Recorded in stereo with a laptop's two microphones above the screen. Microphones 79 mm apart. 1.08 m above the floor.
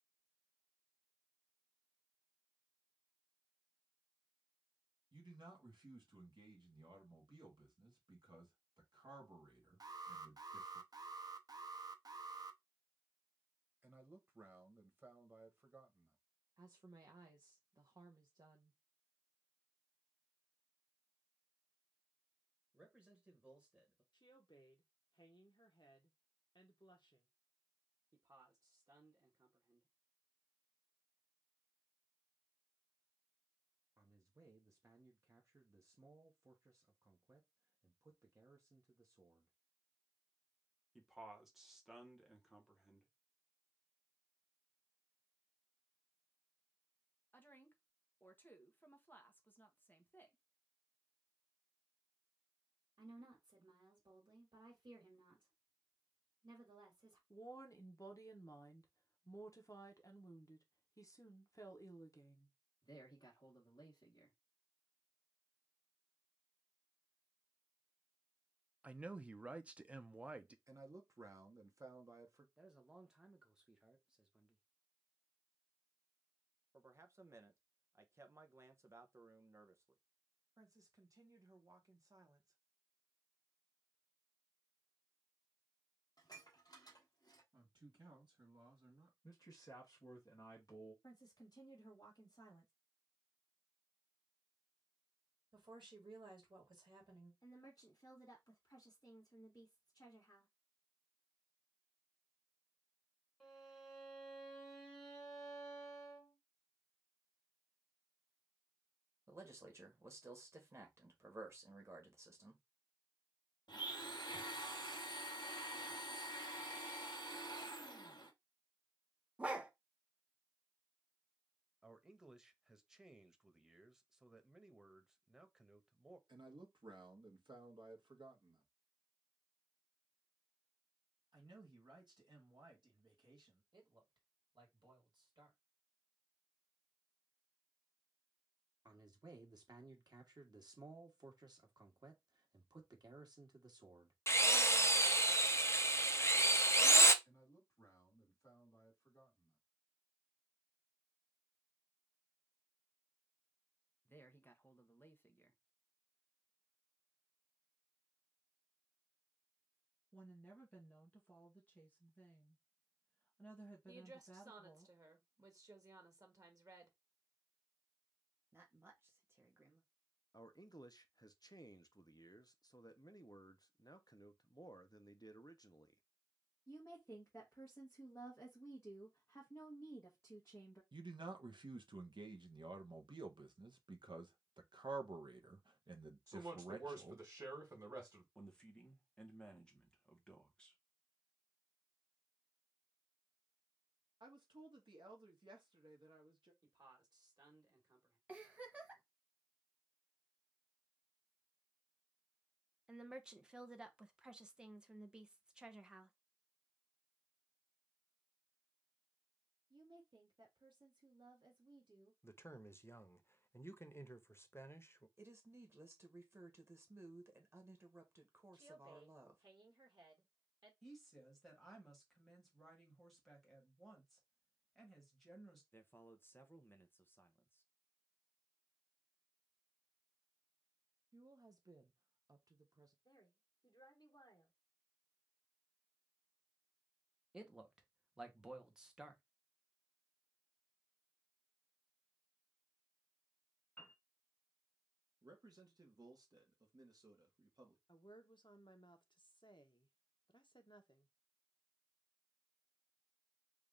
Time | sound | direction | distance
5.1 | a man speaking | 70° right (ahead or behind) | 1.9 m
9.8 | an alarm | 50° right (ahead or behind) | 0.6 m
13.8 | a man speaking | 25° right (ahead or behind) | 1.1 m
16.6 | a woman speaking | 55° right (ahead or behind) | 0.6 m
22.7 | a man speaking | 15° right (ahead or behind) | 1.2 m
24.1 | a woman speaking | 70° left (ahead or behind) | 0.7 m
28.1 | a man speaking | 45° right (ahead or behind) | 1.1 m
34.0 | a man speaking | 40° right (ahead or behind) | 0.8 m
41.0 | a man speaking | 5° right (ahead or behind) | 0.9 m
47.3 | a woman speaking | 25° left (ahead or behind) | 0.8 m
53.0 | a woman speaking | 90° right | 1.6 m
57.3 | a woman speaking | 45° left (ahead or behind) | 0.8 m
62.8 | a man speaking | 55° left (ahead or behind) | 1.1 m
68.8 | a man speaking | 15° right (ahead or behind) | 0.5 m
70.7 | a man speaking | 40° right (ahead or behind) | 0.9 m
72.6 | a man speaking | 10° right (ahead or behind) | 0.7 m
76.7 | a man speaking | 35° right (ahead or behind) | 0.5 m
80.6 | a woman speaking | 45° right (ahead or behind) | 0.9 m
86.2 | dishes clattering | 55° left (ahead or behind) | 1.1 m
87.5 | a man speaking | 70° right (ahead or behind) | 1.9 m
89.2 | a man speaking | 45° left (ahead or behind) | 1.1 m
91.0 | a woman speaking | 50° left (ahead or behind) | 1.4 m
95.5 | a woman speaking | 75° right (ahead or behind) | 1.7 m
97.4 | a woman speaking | 50° left (ahead or behind) | 1.4 m
103.4 | a violin | 5° left (ahead or behind) | 1.2 m
109.3 | a man speaking | 35° right (ahead or behind) | 1.3 m
113.7 | a blender | 65° left (ahead or behind) | 1.0 m
119.4 | a dog barking | 15° right (ahead or behind) | 0.5 m
121.8 | a man speaking | 5° right (ahead or behind) | 0.8 m
126.3 | a man speaking | 90° right | 1.1 m
131.3 | a man speaking | 70° right (ahead or behind) | 1.9 m
133.7 | a man speaking | 75° right (ahead or behind) | 1.7 m
138.8 | a man speaking | 60° right (ahead or behind) | 1.2 m
144.3 | a drill | 35° left (ahead or behind) | 0.5 m
147.2 | a man speaking | 40° left (ahead or behind) | 1.5 m
154.1 | a man speaking | 25° left (ahead or behind) | 0.6 m
160.1 | a woman speaking | 20° left (ahead or behind) | 0.8 m
163.9 | a woman speaking | 45° right (ahead or behind) | 1.2 m
168.5 | a woman speaking | 30° right (ahead or behind) | 0.8 m
170.3 | a man speaking | 55° left (ahead or behind) | 0.5 m
176.7 | a woman speaking | 35° left (ahead or behind) | 1.0 m
180.9 | a man speaking | 80° right | 0.6 m
186.3 | a man speaking | 40° right (ahead or behind) | 1.5 m
188.3 | a man speaking | 10° left (ahead or behind) | 0.9 m
194.2 | a woman speaking | 85° right | 1.2 m
196.6 | a man speaking | 55° right (ahead or behind) | 1.5 m
198.3 | a giggle | 20° right (ahead or behind) | 1.0 m
202.9 | a woman speaking | 10° right (ahead or behind) | 0.5 m
209.7 | a woman speaking | 75° right (ahead or behind) | 1.6 m
212.2 | a man speaking | 35° left (ahead or behind) | 0.7 m
215.2 | a woman speaking | 30° right (ahead or behind) | 1.2 m
218.5 | a woman speaking | 70° right (ahead or behind) | 1.6 m
220.8 | a woman speaking | centre (ahead or behind) | 1.2 m
225.7 | a man speaking | 25° left (ahead or behind) | 0.5 m
231.1 | a woman speaking | 50° right (ahead or behind) | 0.7 m
233.1 | a woman speaking | 60° left (ahead or behind) | 1.2 m
237.3 | a man speaking | 10° right (ahead or behind) | 0.7 m
243.8 | a piano | 20° left (ahead or behind) | 1.9 m
245.2 | a man speaking | 55° right (ahead or behind) | 1.1 m
247.9 | a woman speaking | 80° left | 0.7 m